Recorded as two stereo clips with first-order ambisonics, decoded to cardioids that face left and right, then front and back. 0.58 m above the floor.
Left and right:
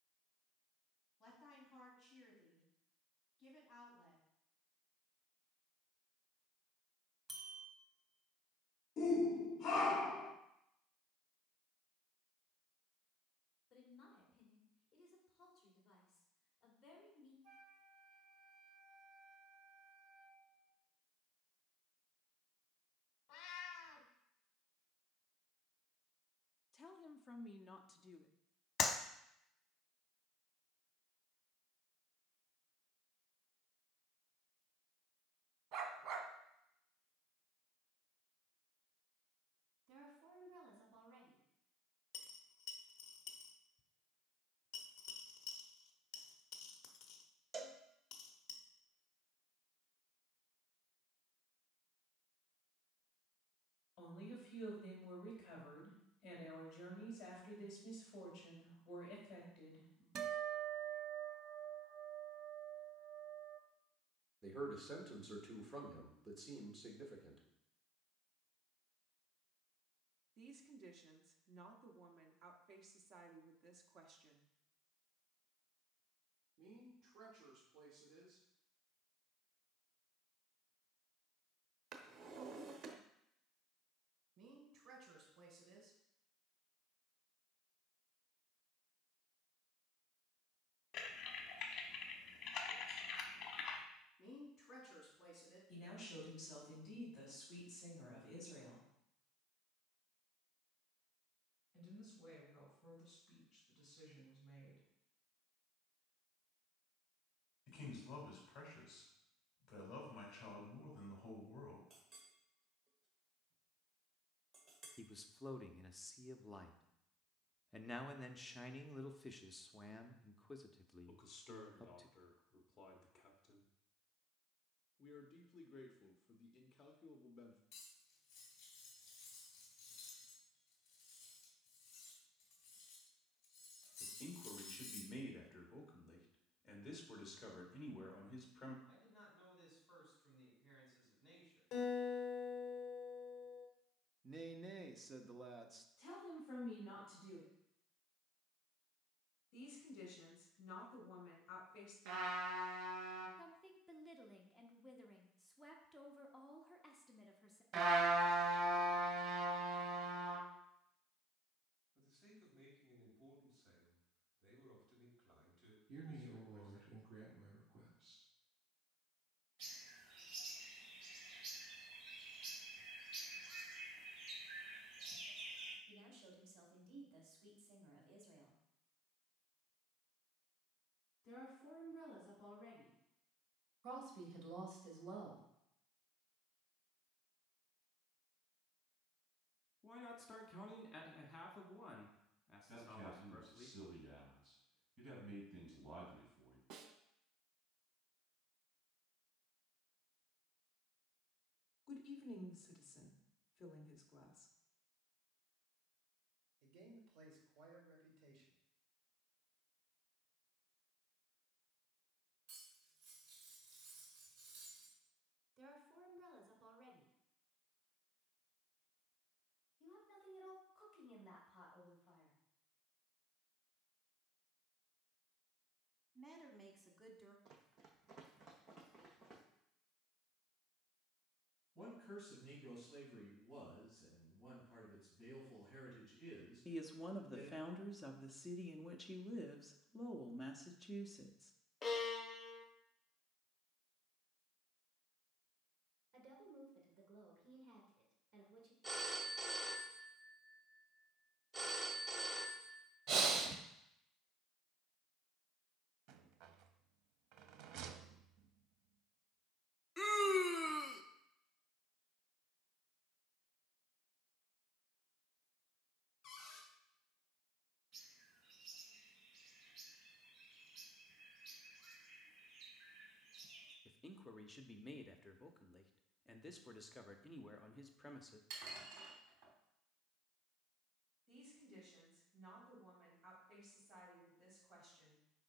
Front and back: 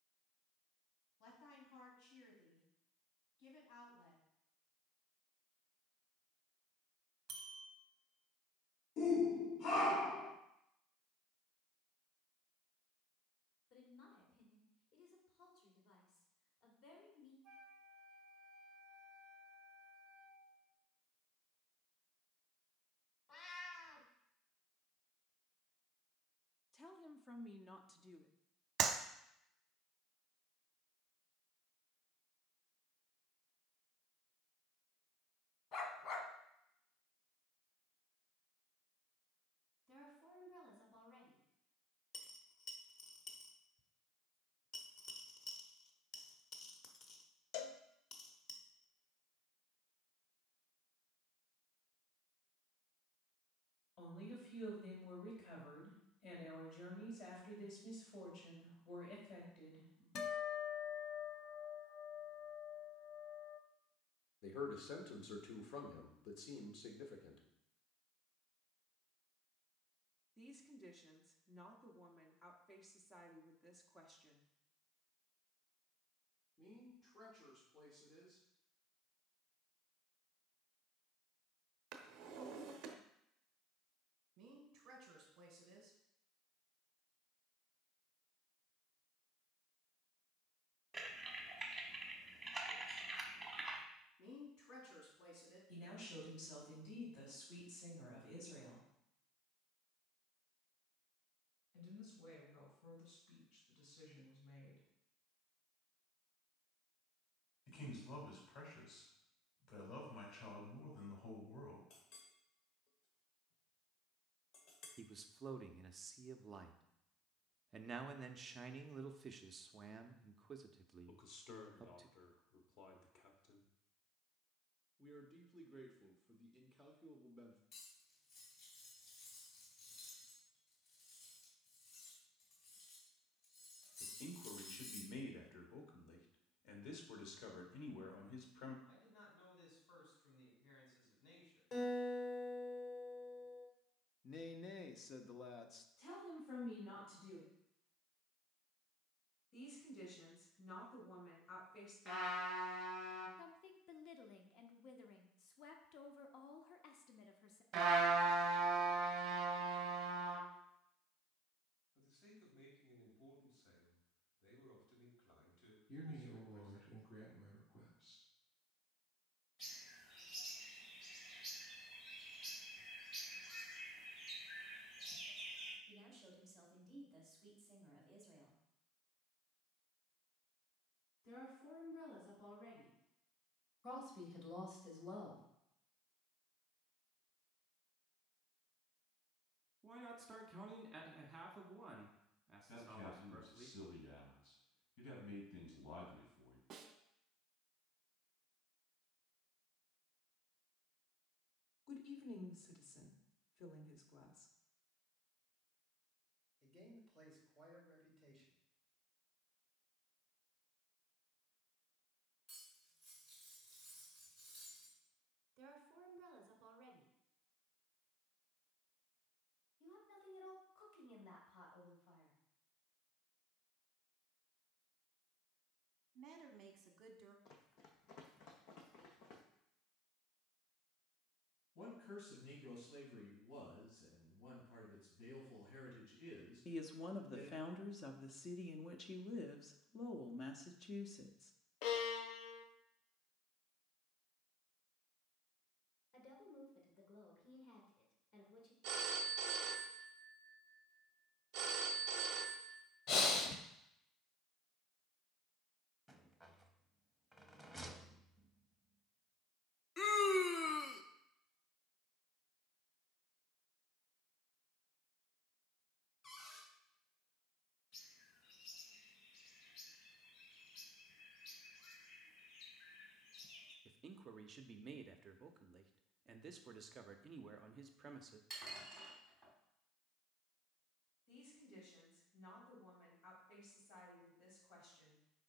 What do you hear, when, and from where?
1.2 s a woman speaking: 10° left, 3.5 m
7.3 s a bell: 155° right, 1.2 m
9.0 s a shout: 30° left, 1.7 m
13.7 s a woman speaking: 30° left, 2.5 m
17.4 s a flute: 105° right, 2 m
23.3 s a cat meowing: 60° left, 1.1 m
26.7 s a woman speaking: 45° left, 0.6 m
28.8 s a clap: 140° left, 0.8 m
35.7 s a dog barking: 50° right, 1.1 m
39.9 s a woman speaking: 75° right, 3.5 m
42.1 s a dropped coin: 50° left, 0.9 m
47.5 s a cowbell: 20° right, 0.8 m
54.0 s a woman speaking: 40° left, 3.5 m
60.1 s a guitar: 50° right, 1.0 m
64.4 s a man speaking: 15° right, 1.5 m
70.4 s a woman speaking: 85° right, 1.1 m
76.6 s a woman speaking: 75° right, 1.9 m
81.9 s a drawer: 140° right, 0.9 m
84.4 s a woman speaking: 140° right, 2.0 m
90.9 s typing on a keyboard: 105° left, 1.0 m
94.2 s a woman speaking: 10° left, 4.5 m
95.7 s a woman speaking: 15° left, 4.5 m
101.7 s a woman speaking: straight ahead, 4.5 m
107.7 s a man speaking: 35° left, 4 m
111.9 s a clink: 30° right, 1.8 m
115.0 s a man speaking: 160° left, 0.6 m
121.1 s a man speaking: 30° left, 1.4 m
125.0 s a man speaking: 90° left, 0.8 m
127.7 s cutlery clinking: 50° left, 2.5 m
134.0 s a man speaking: 20° left, 1.7 m
138.8 s a man speaking: straight ahead, 4.5 m
141.7 s a guitar: 50° left, 1.7 m
144.2 s a man speaking: 30° right, 0.7 m
146.0 s a woman speaking: 35° left, 3 m
149.5 s a woman speaking: 55° left, 3 m
152.1 s a trumpet: 80° right, 2.5 m
153.4 s a woman speaking: straight ahead, 0.8 m
157.7 s a trumpet: 125° right, 3 m
161.9 s a man speaking: 30° right, 3.5 m
165.9 s a man speaking: 60° right, 1.8 m
169.6 s a bird: 70° right, 3.5 m
175.9 s a woman speaking: 90° right, 3 m
181.2 s a woman speaking: 25° left, 4 m
183.8 s a woman speaking: 60° right, 2 m
189.8 s a man speaking: 125° left, 1.3 m
192.7 s a man speaking: 20° right, 3.5 m
196.7 s a snare drum: 125° right, 0.9 m
201.9 s a woman speaking: 30° left, 1.4 m
206.6 s a man speaking: 85° right, 2 m
212.5 s cutlery clinking: 70° right, 4 m
215.6 s a woman speaking: 145° right, 1.7 m
219.8 s a woman speaking: 15° left, 2.5 m
226.2 s a woman speaking: 160° right, 1.3 m
227.4 s running footsteps: 50° right, 1.2 m; by 229.4 s 20° right, 2.5 m
231.8 s a man speaking: 10° right, 4 m
236.7 s a woman speaking: straight ahead, 0.8 m
241.8 s a violin: 15° left, 0.7 m
246.1 s a woman speaking: 45° right, 2.5 m
248.8 s a phone ringing: 165° right, 0.9 m
253.1 s breathing: 45° right, 1.1 m
256.1 s a rattle: 90° right, 0.6 m
260.0 s a scream: 15° left, 0.6 m
266.2 s a cupboard door: 50° left, 1.8 m
267.9 s a bird: 40° right, 1.3 m
273.9 s a man speaking: 160° left, 0.7 m
278.5 s dishes clattering: 85° right, 3 m
281.3 s a woman speaking: 30° right, 3.5 m